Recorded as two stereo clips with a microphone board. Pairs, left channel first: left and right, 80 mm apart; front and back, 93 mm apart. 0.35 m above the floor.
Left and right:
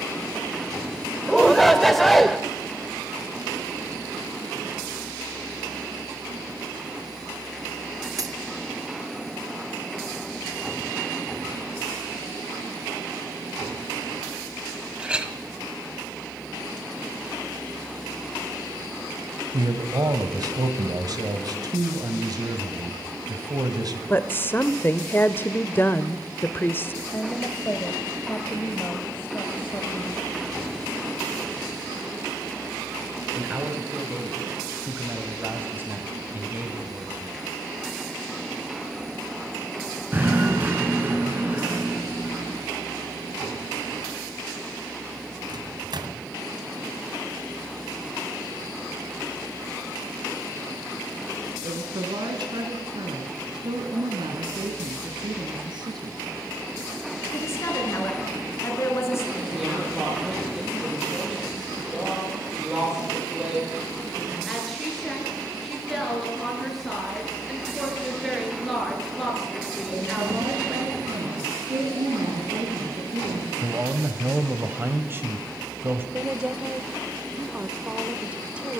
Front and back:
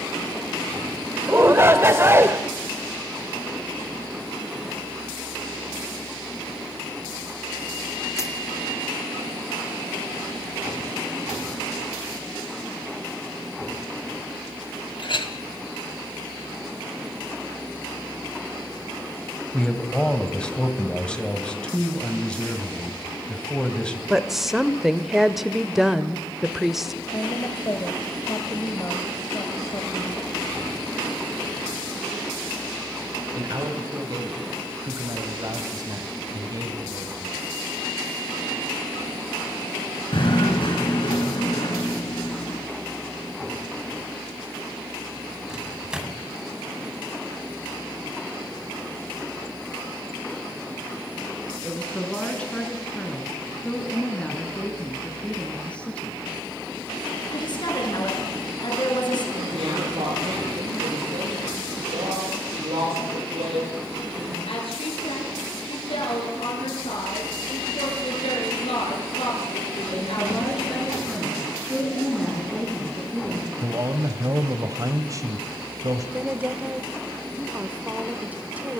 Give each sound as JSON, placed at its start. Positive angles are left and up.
{"t": 1.3, "sound": "a shout", "azimuth_deg": 180, "distance_m": 1.1}
{"t": 8.2, "sound": "a dropped coin", "azimuth_deg": -55, "distance_m": 0.5}
{"t": 15.0, "sound": "a clink", "azimuth_deg": -15, "distance_m": 1.5}
{"t": 19.5, "sound": "a man speaking", "azimuth_deg": -80, "distance_m": 2.0}
{"t": 24.1, "sound": "a woman speaking", "azimuth_deg": 100, "distance_m": 0.9}
{"t": 27.0, "sound": "a woman speaking", "azimuth_deg": 35, "distance_m": 1.4}
{"t": 33.3, "sound": "a man speaking", "azimuth_deg": -145, "distance_m": 2.5}
{"t": 40.1, "sound": "knocking", "azimuth_deg": -25, "distance_m": 3.5}
{"t": 45.5, "sound": "a microwave", "azimuth_deg": -100, "distance_m": 1.7}
{"t": 51.6, "sound": "a woman speaking", "azimuth_deg": -75, "distance_m": 3.5}
{"t": 57.3, "sound": "a woman speaking", "azimuth_deg": 35, "distance_m": 5.0}
{"t": 59.4, "sound": "a woman speaking", "azimuth_deg": -170, "distance_m": 9.5}
{"t": 64.5, "sound": "a woman speaking", "azimuth_deg": 0, "distance_m": 6.5}
{"t": 69.9, "sound": "a woman speaking", "azimuth_deg": -95, "distance_m": 6.0}
{"t": 73.6, "sound": "a man speaking", "azimuth_deg": -140, "distance_m": 1.6}
{"t": 76.1, "sound": "a woman speaking", "azimuth_deg": -135, "distance_m": 0.9}